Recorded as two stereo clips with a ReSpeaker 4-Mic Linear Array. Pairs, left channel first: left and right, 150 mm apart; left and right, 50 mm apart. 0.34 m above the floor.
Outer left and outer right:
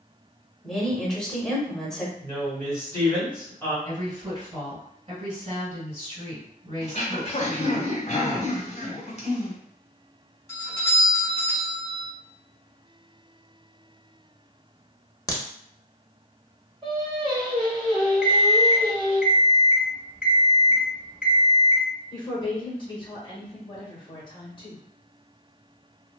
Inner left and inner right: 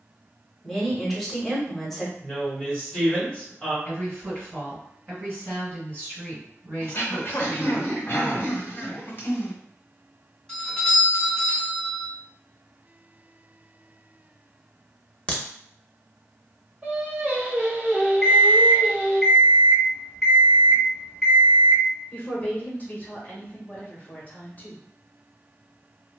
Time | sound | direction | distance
0.6 | a woman speaking | 5° left (ahead or behind) | 1.0 m
2.2 | a woman speaking | 15° left (ahead or behind) | 1.6 m
3.9 | a woman speaking | 40° right (ahead or behind) | 1.8 m
6.8 | throat clearing | 40° left (ahead or behind) | 1.0 m
10.5 | a doorbell | 15° left (ahead or behind) | 1.3 m
15.3 | a crack | 20° left (ahead or behind) | 0.5 m
16.8 | singing | 35° right (ahead or behind) | 0.8 m
18.2 | an alarm clock | 10° right (ahead or behind) | 1.3 m
22.1 | a woman speaking | 30° left (ahead or behind) | 1.0 m